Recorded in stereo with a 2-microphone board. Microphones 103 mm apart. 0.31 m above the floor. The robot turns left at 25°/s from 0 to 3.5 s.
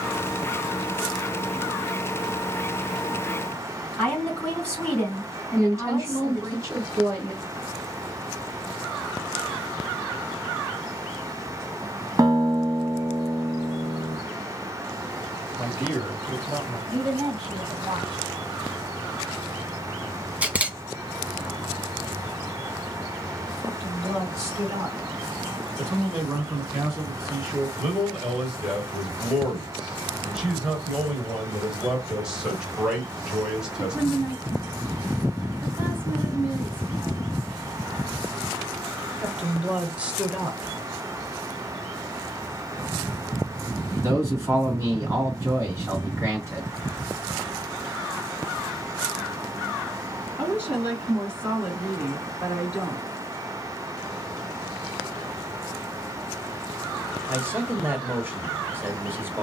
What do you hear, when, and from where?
4.0 s a woman speaking: 10° left (ahead or behind), 2.0 m
5.6 s a woman speaking: 30° right (ahead or behind), 1.4 m
12.2 s a guitar: 40° right (ahead or behind), 0.8 m
15.6 s a man speaking: 25° right (ahead or behind), 1.8 m
16.9 s a woman speaking: 40° right (ahead or behind), 1.8 m
20.4 s a camera shutter: 15° right (ahead or behind), 0.9 m
23.6 s a woman speaking: 35° right (ahead or behind), 2.5 m
25.8 s a man speaking: 30° right (ahead or behind), 1.0 m
27.8 s a man speaking: 10° right (ahead or behind), 1.2 m
33.8 s a woman speaking: 25° right (ahead or behind), 1.7 m
39.2 s a woman speaking: 10° right (ahead or behind), 0.9 m
44.0 s a man speaking: 30° right (ahead or behind), 2.5 m
50.4 s a woman speaking: 25° right (ahead or behind), 2.5 m
57.3 s a man speaking: 20° right (ahead or behind), 1.1 m